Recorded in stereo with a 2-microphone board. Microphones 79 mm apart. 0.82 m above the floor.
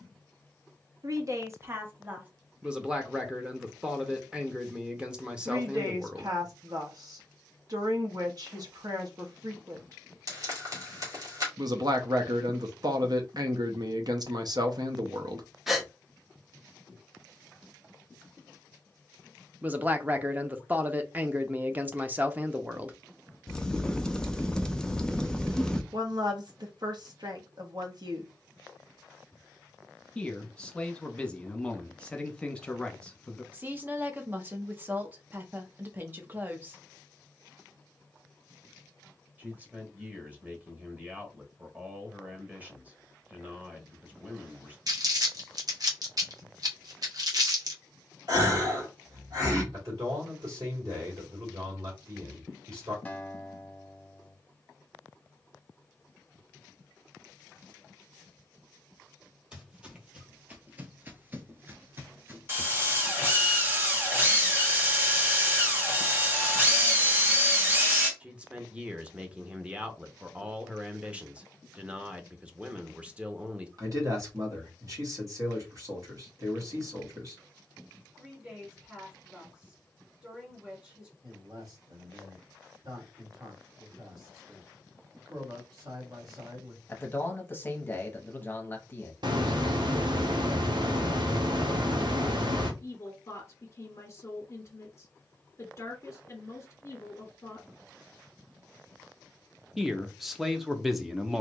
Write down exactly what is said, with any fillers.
Three days passed thus. It was a black record, and the thought of it angered me against myself and the world. Three days passed thus, during which his prayers were frequent. It was a black record, and the thought of it angered me against myself and the world. It was a black record, and the thought of it angered me against myself and the world. One loves the first strength of one's youth. Here, slaves were busy in a moment, setting things to rights. For the season a leg of mutton with salt, pepper, and a pinch of cloves. She'd spent years making him the outlet for all her ambitions, denied because women were... At the dawn of the same day that Little John left the inn, he started... years making him the outlet for all her ambitions, denied because women were still only... I did ask Mother, and she said sailors were soldiers. They were sea soldiers. Three days passed thus, during which his... In less than a minute, Dot and Tark were fast asleep, curled up side by side with... At the dawn of the same day that Little John left the inn. Evil thoughts became my sole intimates, the darkest and most evil of thought. Here, slaves were busy in a moment.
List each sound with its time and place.
1.0 s a woman speaking: 50° right (ahead or behind), 0.8 m; by 2.3 s 20° right (ahead or behind), 1.3 m
2.6 s a man speaking: 10° right (ahead or behind), 0.7 m
5.5 s a woman speaking: 50° right (ahead or behind), 1.1 m
10.3 s frying: 45° right (ahead or behind), 1.8 m
11.6 s a man speaking: 55° right (ahead or behind), 0.6 m
15.7 s a gasp: centre (ahead or behind), 0.7 m
19.6 s a man speaking: 20° right (ahead or behind), 0.6 m
23.5 s a crack: 10° left (ahead or behind), 0.5 m
25.9 s a woman speaking: 60° right (ahead or behind), 1.0 m
30.1 s a man speaking: 15° left (ahead or behind), 0.9 m
33.5 s a woman speaking: 25° right (ahead or behind), 0.8 m
39.4 s a man speaking: 20° right (ahead or behind), 1.3 m
44.9 s crumpling: 50° right (ahead or behind), 1.1 m
48.3 s a gasp: 55° right (ahead or behind), 2 m
49.7 s a man speaking: 45° right (ahead or behind), 2.5 m
53.0 s a guitar: 20° left (ahead or behind), 1.0 m
59.5 s footsteps: 15° right (ahead or behind), 1.6 m; by 63.4 s 20° right (ahead or behind), 1.2 m
62.5 s a drill: 25° right (ahead or behind), 1.1 m
68.2 s a man speaking: 15° right (ahead or behind), 0.7 m
73.8 s a man speaking: 45° right (ahead or behind), 1.4 m
78.2 s a woman speaking: 15° right (ahead or behind), 2 m
81.2 s a man speaking: 65° right (ahead or behind), 2.5 m
86.9 s a man speaking: 25° left (ahead or behind), 0.9 m
89.2 s a hiss: 65° right (ahead or behind), 0.8 m
92.8 s a woman speaking: 40° left (ahead or behind), 1.5 m
99.8 s a man speaking: centre (ahead or behind), 0.6 m